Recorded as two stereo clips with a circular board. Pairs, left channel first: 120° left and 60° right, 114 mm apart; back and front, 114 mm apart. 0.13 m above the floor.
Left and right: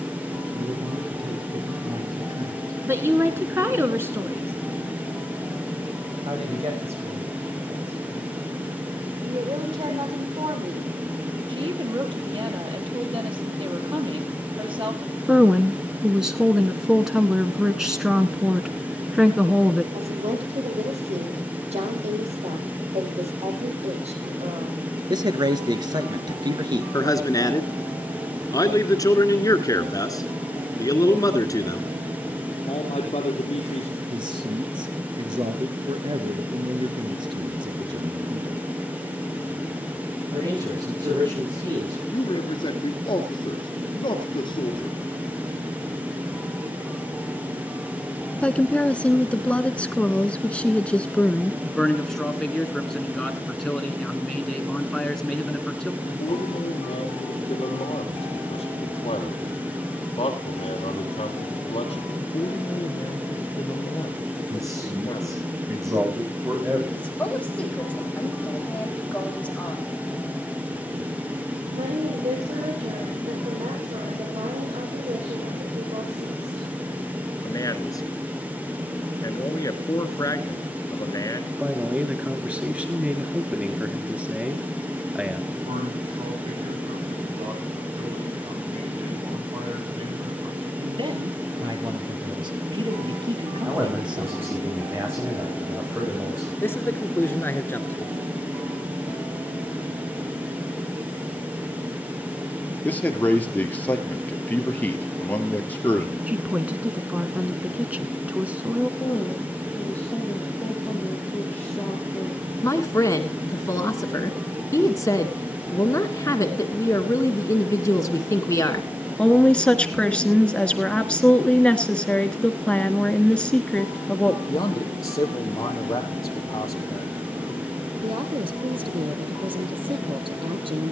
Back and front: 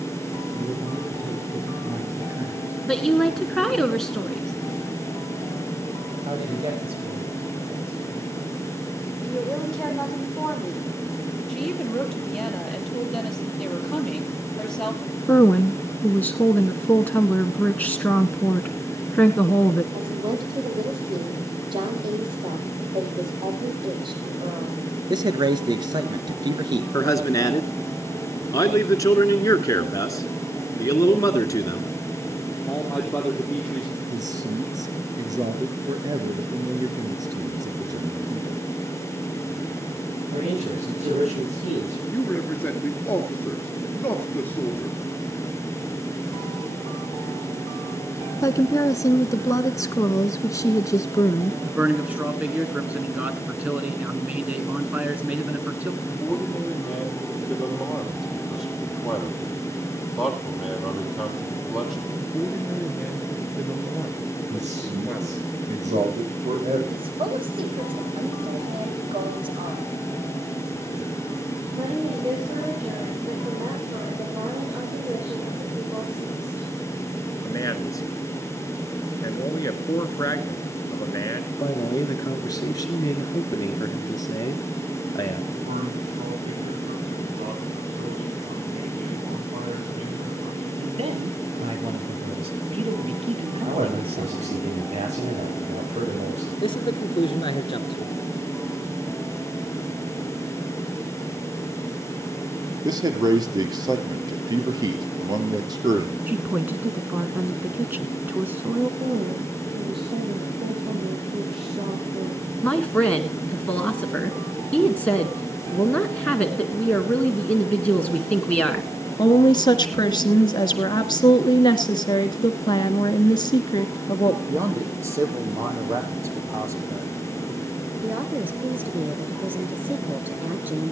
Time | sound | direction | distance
0.5 | a man speaking | 50° right | 3.5 m
2.8 | a woman speaking | 100° right | 1.4 m
6.2 | a man speaking | 35° right | 7 m
9.2 | a woman speaking | 95° right | 5 m
11.5 | a woman speaking | 95° right | 3 m
15.3 | a woman speaking | 135° right | 1.1 m
19.9 | a woman speaking | 45° right | 6 m
25.1 | a man speaking | 30° right | 1.7 m
26.9 | a man speaking | 145° left | 1.9 m
32.7 | a man speaking | 100° left | 3 m
34.1 | a man speaking | 40° right | 1.8 m
40.3 | a man speaking | 15° right | 10 m
42.1 | a man speaking | 115° left | 2.5 m
48.4 | a woman speaking | 175° right | 1.1 m
51.6 | a man speaking | 45° left | 1.8 m
56.0 | a man speaking | 90° left | 4 m
62.2 | a man speaking | 85° left | 1.6 m
64.5 | a man speaking | 5° left | 8.5 m
66.9 | a woman speaking | 40° left | 6.5 m
71.7 | a woman speaking | 55° right | 7.5 m
77.4 | a man speaking | 145° left | 1.6 m
81.6 | a man speaking | 135° right | 1.7 m
85.5 | a man speaking | 25° right | 10 m
90.8 | a man speaking | 20° right | 3 m
93.7 | a man speaking | 10° left | 9.5 m
96.6 | a man speaking | 175° right | 1.6 m
102.8 | a man speaking | 50° left | 3 m
106.3 | a woman speaking | 20° right | 1.0 m
109.0 | a woman speaking | 45° left | 4 m
112.6 | a man speaking | 120° left | 1.9 m
119.2 | a woman speaking | 165° right | 1.4 m
124.5 | a man speaking | 65° left | 3.5 m
128.0 | a woman speaking | 65° right | 1.6 m